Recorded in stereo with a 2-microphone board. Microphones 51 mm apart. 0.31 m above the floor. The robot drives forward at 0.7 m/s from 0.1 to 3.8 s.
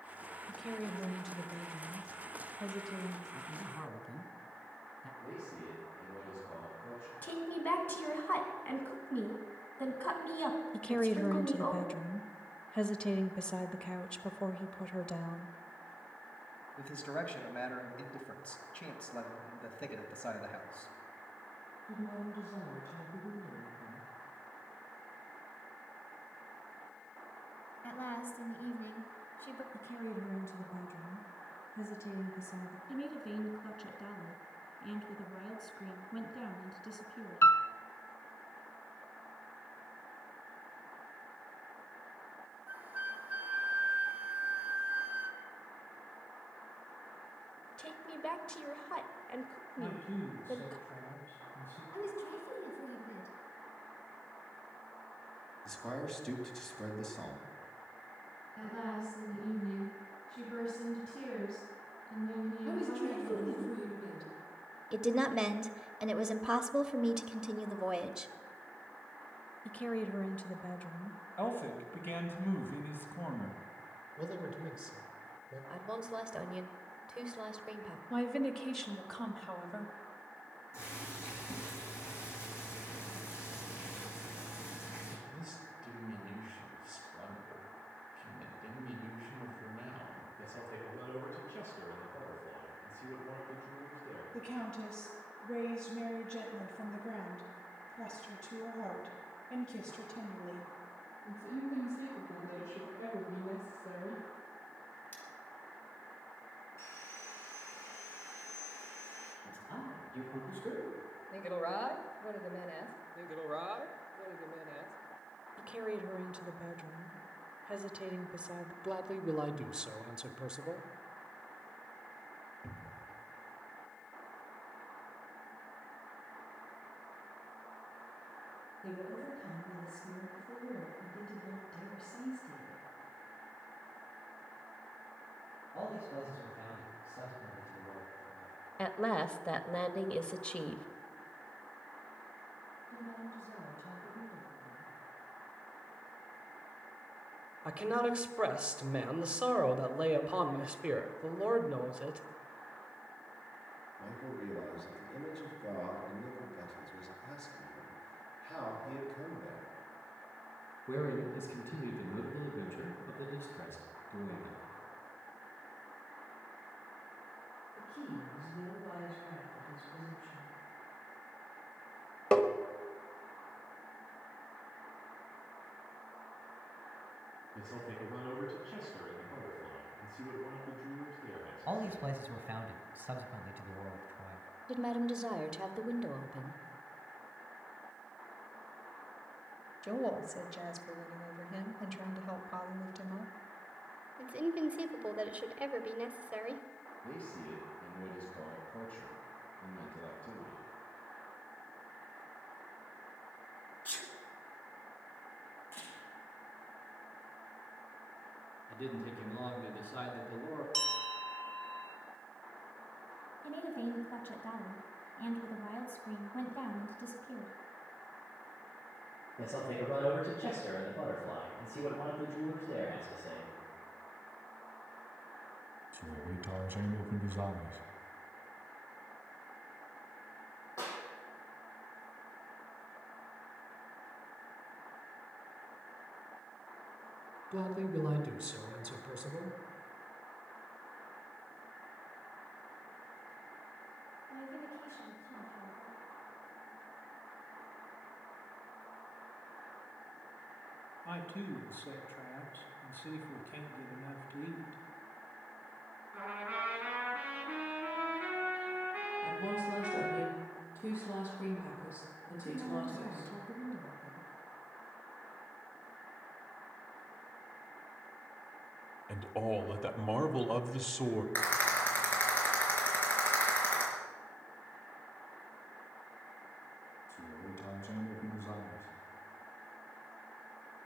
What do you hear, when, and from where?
0.5 s a woman speaking: centre (ahead or behind), 1.5 m
3.3 s a man speaking: 10° left (ahead or behind), 3 m
5.2 s a man speaking: 60° left (ahead or behind), 9 m
7.2 s a woman speaking: 40° left (ahead or behind), 3 m
10.7 s a woman speaking: 20° left (ahead or behind), 0.9 m
16.8 s a man speaking: 25° left (ahead or behind), 1.9 m
21.9 s a woman speaking: 65° left (ahead or behind), 3 m
27.8 s a woman speaking: 40° left (ahead or behind), 1.6 m
29.7 s a woman speaking: 65° left (ahead or behind), 2.5 m
32.9 s a woman speaking: 10° left (ahead or behind), 3 m
37.4 s a piano: 80° left, 0.5 m
42.7 s a flute: 30° right (ahead or behind), 1.8 m
47.8 s a woman speaking: 15° left (ahead or behind), 1.0 m
49.8 s a man speaking: 50° left (ahead or behind), 1.9 m
51.9 s a woman speaking: 65° left (ahead or behind), 3.5 m
55.6 s a man speaking: 10° left (ahead or behind), 2.5 m
58.6 s a woman speaking: 20° left (ahead or behind), 3.5 m
62.6 s a woman speaking: 10° left (ahead or behind), 7.5 m
64.9 s a woman speaking: 15° right (ahead or behind), 0.9 m
69.7 s a woman speaking: 25° left (ahead or behind), 1.1 m
71.4 s a man speaking: 45° left (ahead or behind), 2.0 m
74.2 s a man speaking: 15° right (ahead or behind), 3 m
75.7 s a woman speaking: 20° right (ahead or behind), 1.2 m
78.1 s a woman speaking: 5° left (ahead or behind), 1.9 m
80.7 s boiling: 65° left (ahead or behind), 9 m
85.2 s a man speaking: 10° right (ahead or behind), 6.5 m
90.4 s a man speaking: 55° left (ahead or behind), 6 m
94.3 s a woman speaking: 20° left (ahead or behind), 8 m
101.2 s a woman speaking: 85° left, 9 m
105.1 s cutlery clinking: 40° left (ahead or behind), 3.5 m
106.8 s sawing: 65° left (ahead or behind), 3.5 m
109.5 s a man speaking: 35° left (ahead or behind), 7.5 m
111.3 s a woman speaking: 25° left (ahead or behind), 1.4 m
113.2 s a woman speaking: 10° right (ahead or behind), 1.0 m
115.6 s a woman speaking: 25° right (ahead or behind), 0.9 m
118.8 s a man speaking: 20° right (ahead or behind), 0.8 m
122.6 s a cupboard door: centre (ahead or behind), 1.0 m
128.8 s a woman speaking: 20° left (ahead or behind), 9 m
135.7 s a man speaking: 65° left (ahead or behind), 7.5 m
138.8 s a woman speaking: 20° left (ahead or behind), 0.9 m
142.9 s a woman speaking: 55° left (ahead or behind), 7.5 m
147.7 s a man speaking: 25° right (ahead or behind), 0.9 m
154.0 s a man speaking: 15° left (ahead or behind), 5.5 m
160.9 s a man speaking: 55° left (ahead or behind), 3 m
167.8 s a woman speaking: 40° left (ahead or behind), 6.5 m
172.3 s tapping: 15° left (ahead or behind), 1.3 m
177.6 s a man speaking: 10° left (ahead or behind), 2.5 m
181.7 s a man speaking: 35° right (ahead or behind), 1.2 m
184.7 s a woman speaking: 15° right (ahead or behind), 1.0 m
189.8 s a woman speaking: centre (ahead or behind), 1.3 m
194.2 s a woman speaking: 30° right (ahead or behind), 0.9 m
197.0 s a man speaking: 30° left (ahead or behind), 1.9 m
203.8 s a sneeze: 35° left (ahead or behind), 3 m
205.7 s a camera shutter: 45° left (ahead or behind), 8.5 m
208.7 s a man speaking: 40° left (ahead or behind), 3.5 m
210.7 s a bell: 15° left (ahead or behind), 3 m
213.4 s a woman speaking: 40° left (ahead or behind), 2.5 m
219.4 s a man speaking: 60° left (ahead or behind), 7 m
225.9 s a man speaking: 40° right (ahead or behind), 1.1 m
230.8 s a clap: 75° left (ahead or behind), 7.5 m
237.5 s a man speaking: 15° right (ahead or behind), 2.5 m
244.3 s a woman speaking: 65° left (ahead or behind), 8 m
251.1 s a man speaking: 45° left (ahead or behind), 2 m
256.1 s a trumpet: 25° right (ahead or behind), 4.5 m
259.2 s a woman speaking: 70° left (ahead or behind), 9 m
262.5 s a woman speaking: 40° left (ahead or behind), 4 m
269.1 s a man speaking: centre (ahead or behind), 1.0 m
271.4 s a rattle: 45° left (ahead or behind), 4 m
277.1 s a man speaking: 60° left (ahead or behind), 2 m